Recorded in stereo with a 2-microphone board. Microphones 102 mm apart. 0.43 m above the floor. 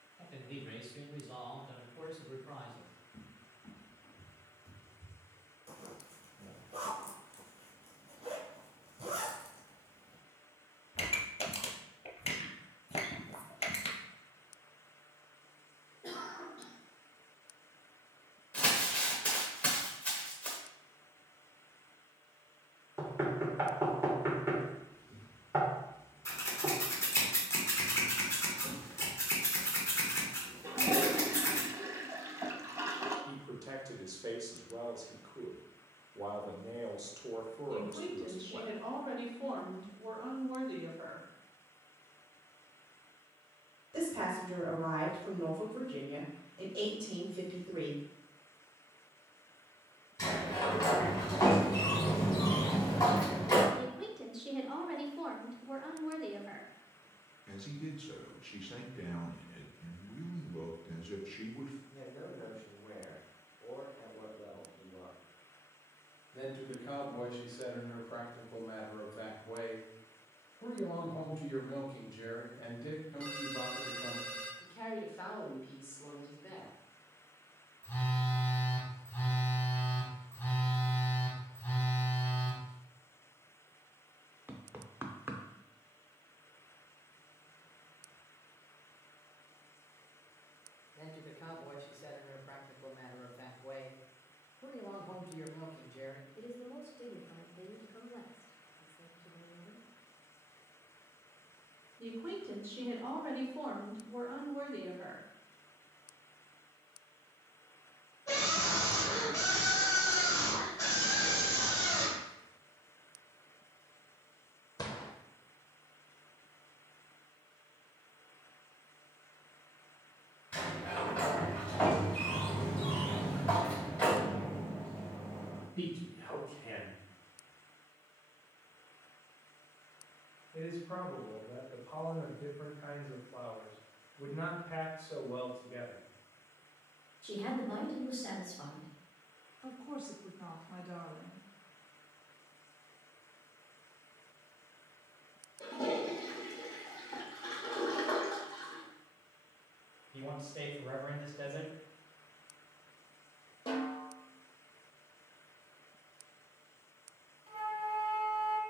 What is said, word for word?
That can be very soon resolved in a course of reprisal. His face as well as he could, while the nails tore furrows through his flesh. The acquaintance she had already formed were unworthy of her. This passenger arrived from Norfolk, Virginia in eighteen fifty-three. The acquaintance she had already formed were unworthy of her. As he did so, she sank down in it and really looked as if she would... He had no notion where or at what level he was. Then to the cowboy she said in her practical, matter-of-fact way, "Hurry along home to your milking, Jerry, and Dick, don't you bother to come." He carried a fowling piece slung on his back. Then to the cowboy she said in her practical, matter-of-fact way, "Hurry along home to your milking, Jerry." It is the most dignified thing to come last, he said to the woman. The acquaintance she had already formed were unworthy of her. How can? It is probable that the pollen of different kinds of flowers would not pack so well together. She had the bite and was satisfied. Of course it would not, my darling. You want to stay forever in this desert?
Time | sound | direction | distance
0.2 | a man speaking | 5° right (ahead or behind) | 2.5 m
3.1 | a cupboard door | 25° left (ahead or behind) | 0.9 m
5.7 | a zipper | 80° right | 1.2 m
10.9 | a pop | 80° left | 0.6 m
16.0 | a cough | 30° left (ahead or behind) | 1.7 m
18.5 | crumpling | 15° left (ahead or behind) | 1.2 m
23.0 | knocking | 25° right (ahead or behind) | 0.9 m
26.2 | scissors | 25° left (ahead or behind) | 0.9 m
30.6 | a toilet flushing | 30° right (ahead or behind) | 0.5 m
33.3 | a man speaking | 35° right (ahead or behind) | 0.9 m
37.7 | a woman speaking | 50° right (ahead or behind) | 1.2 m
43.9 | a woman speaking | 50° right (ahead or behind) | 1.6 m
50.2 | a sliding door | 35° left (ahead or behind) | 1.3 m
53.8 | a woman speaking | 5° right (ahead or behind) | 0.9 m
57.5 | a man speaking | 5° left (ahead or behind) | 0.8 m
61.9 | a man speaking | 35° left (ahead or behind) | 1.5 m
66.3 | a man speaking | 40° left (ahead or behind) | 1.7 m
73.2 | a ringtone | 10° left (ahead or behind) | 1.0 m
74.6 | a woman speaking | 20° left (ahead or behind) | 1.1 m
77.8 | a phone buzzing | 20° left (ahead or behind) | 0.9 m
84.5 | knocking | 20° right (ahead or behind) | 0.5 m
91.0 | a man speaking | 25° left (ahead or behind) | 0.9 m
96.3 | a woman speaking | 25° left (ahead or behind) | 0.9 m
102.0 | a woman speaking | 25° right (ahead or behind) | 1.0 m
108.3 | a scream | 30° left (ahead or behind) | 1.7 m
114.8 | a gunshot | 40° left (ahead or behind) | 0.6 m
120.5 | a sliding door | 15° left (ahead or behind) | 2 m
125.8 | a man speaking | 25° left (ahead or behind) | 1.9 m
130.5 | a man speaking | 25° left (ahead or behind) | 1.3 m
137.2 | a woman speaking | 20° left (ahead or behind) | 1.4 m
139.6 | a woman speaking | 15° right (ahead or behind) | 0.8 m
145.6 | a toilet flushing | 35° left (ahead or behind) | 1.0 m
150.1 | a man speaking | 50° right (ahead or behind) | 1.3 m
153.7 | a snare drum | 55° left (ahead or behind) | 0.9 m
157.5 | a flute | 75° right (ahead or behind) | 1.1 m